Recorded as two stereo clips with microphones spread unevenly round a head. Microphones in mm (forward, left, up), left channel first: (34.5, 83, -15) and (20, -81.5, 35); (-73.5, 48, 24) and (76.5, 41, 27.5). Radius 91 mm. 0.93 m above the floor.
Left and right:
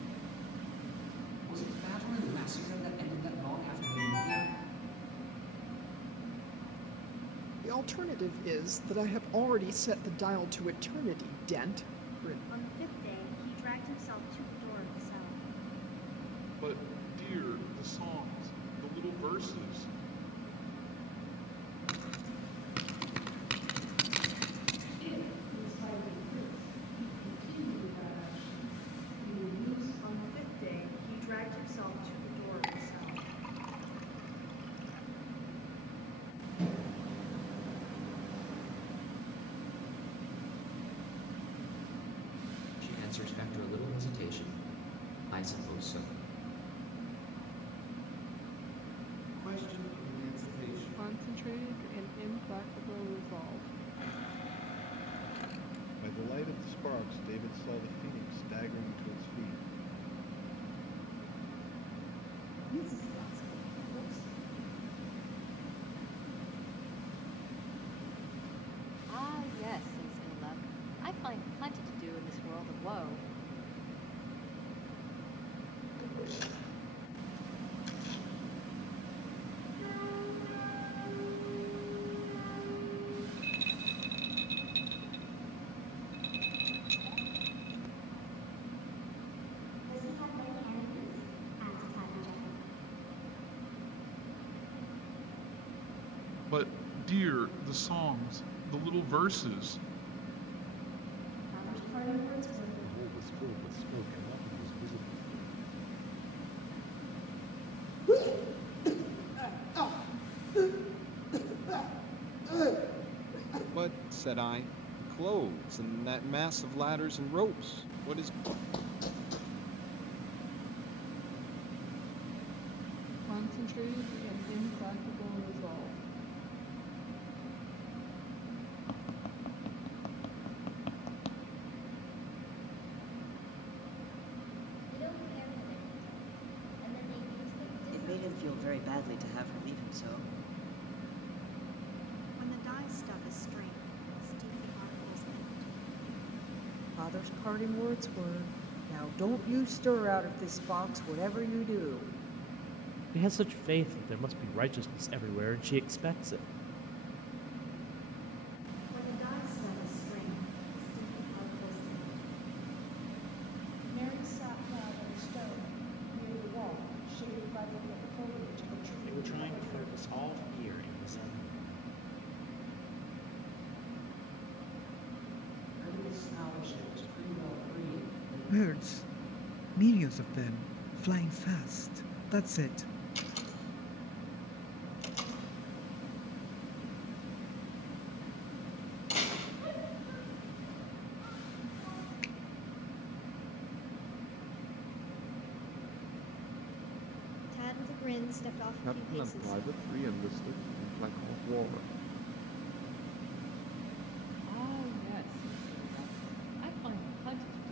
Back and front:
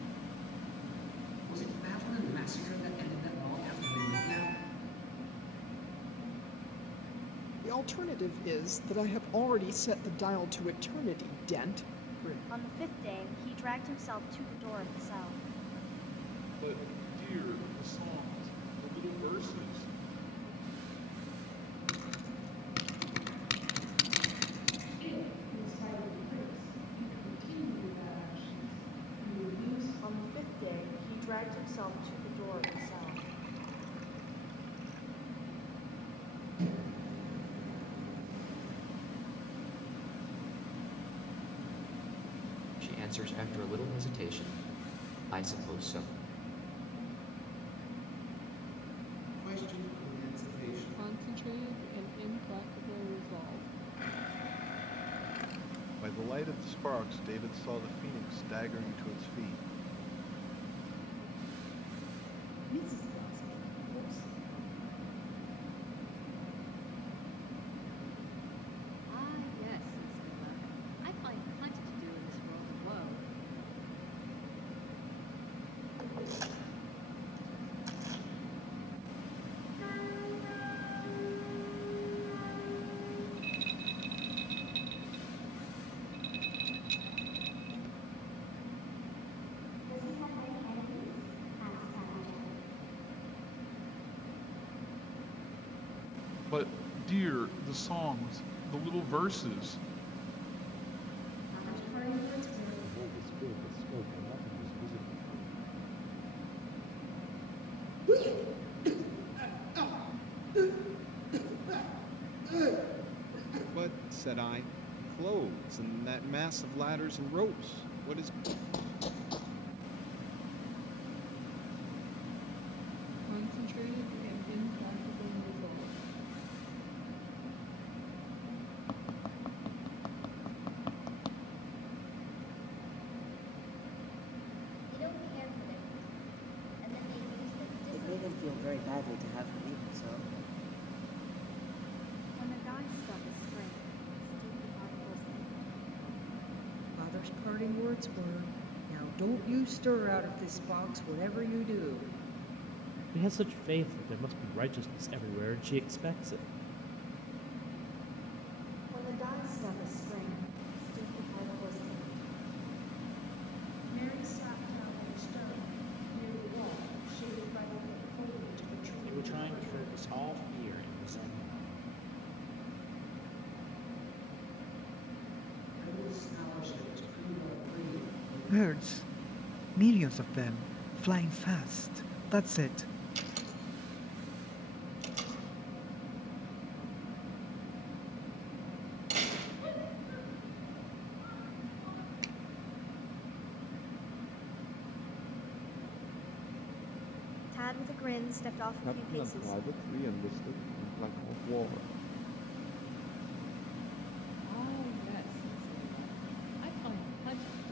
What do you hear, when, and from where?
1.5 s a man speaking: 160° right, 8.5 m
3.8 s a ringtone: 45° left, 9.5 m
7.6 s a woman speaking: 150° right, 0.7 m
12.5 s a woman speaking: 85° left, 2.5 m
16.6 s a man speaking: 50° right, 2.5 m
21.9 s tapping: straight behind, 2.5 m
25.0 s a woman speaking: 145° left, 8.5 m
30.0 s a woman speaking: 115° left, 4.5 m
32.6 s a clink: straight ahead, 4.5 m
36.6 s a microwave: straight ahead, 1.0 m
42.8 s a man speaking: 80° left, 4 m
49.3 s a man speaking: 165° left, 8 m
51.0 s a woman speaking: 5° left, 0.7 m
54.0 s a blender: 145° left, 1.8 m
56.0 s a man speaking: 85° left, 1.0 m
62.7 s a man speaking: 150° left, 1.6 m
69.1 s a woman speaking: 5° right, 2 m
76.0 s keys jangling: 65° left, 5 m
79.8 s a flute: 155° right, 6.5 m
83.4 s a rattle: 35° right, 0.6 m
89.9 s a woman speaking: 135° right, 6.5 m
96.5 s a man speaking: 95° right, 0.8 m
101.5 s a woman speaking: 150° right, 7.5 m
102.8 s a man speaking: 70° right, 1.6 m
108.1 s a shout: 15° left, 2.5 m
113.8 s a man speaking: 30° right, 0.5 m
118.4 s running footsteps: straight behind, 1.5 m; by 119.5 s 115° left, 2 m
123.3 s a woman speaking: 20° right, 1.9 m
128.9 s tapping: 140° left, 0.7 m
134.9 s a woman speaking: 140° left, 5.5 m
137.9 s a man speaking: 80° right, 2 m
142.4 s a woman speaking: 105° right, 2.5 m
147.0 s a woman speaking: 15° right, 1.7 m
153.1 s a man speaking: 45° right, 0.5 m
158.9 s a woman speaking: 60° left, 3.5 m
163.9 s a woman speaking: 160° right, 5 m
169.1 s a man speaking: 45° left, 3 m
175.8 s a woman speaking: straight behind, 5 m
178.5 s a man speaking: 95° left, 0.6 m
183.2 s a door slam: 35° left, 5 m
189.6 s a shout: straight behind, 8 m
192.2 s a finger snap: 65° left, 0.6 m
197.5 s a woman speaking: 105° left, 1.4 m
198.8 s a man speaking: 135° right, 0.8 m
204.5 s a woman speaking: 155° right, 1.8 m